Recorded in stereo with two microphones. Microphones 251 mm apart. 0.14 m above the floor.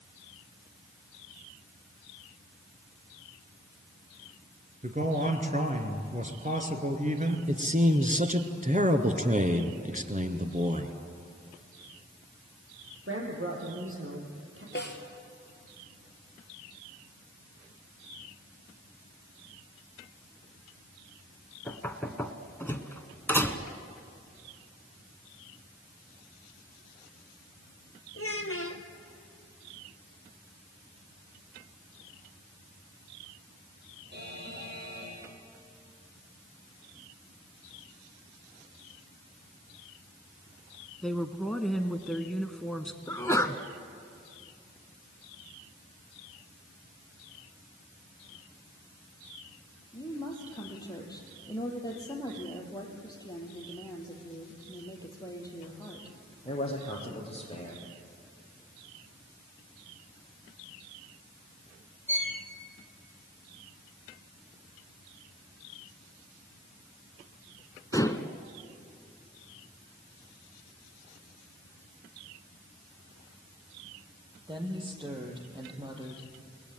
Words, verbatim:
To go on trying was possible even... It seems such a terrible trade, exclaimed the boy. Bramble brought the news home. They were brought in with their uniforms. You must come to church in order that some idea of what Christianity demands of you may make its way into your heart. There was a constable to spare. Then he stirred and muttered,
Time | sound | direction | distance
4.8 | a man speaking | 30° right (ahead or behind) | 2.5 m
7.5 | a man speaking | 30° right (ahead or behind) | 1.7 m
13.1 | a woman speaking | 55° right (ahead or behind) | 5 m
14.8 | a snare drum | 45° left (ahead or behind) | 3 m
21.7 | knocking | 10° left (ahead or behind) | 1.3 m
28.2 | a child speaking | 60° left (ahead or behind) | 2 m
34.1 | a buzzer | 40° right (ahead or behind) | 4.5 m
41.0 | a woman speaking | centre (ahead or behind) | 1.1 m
43.1 | a sneeze | 10° left (ahead or behind) | 1.1 m
49.9 | a woman speaking | 15° left (ahead or behind) | 4.5 m
56.5 | a man speaking | 25° left (ahead or behind) | 6 m
62.1 | a violin | 10° right (ahead or behind) | 3 m
67.9 | dishes clattering | 15° left (ahead or behind) | 1.1 m
74.5 | a woman speaking | 20° right (ahead or behind) | 4 m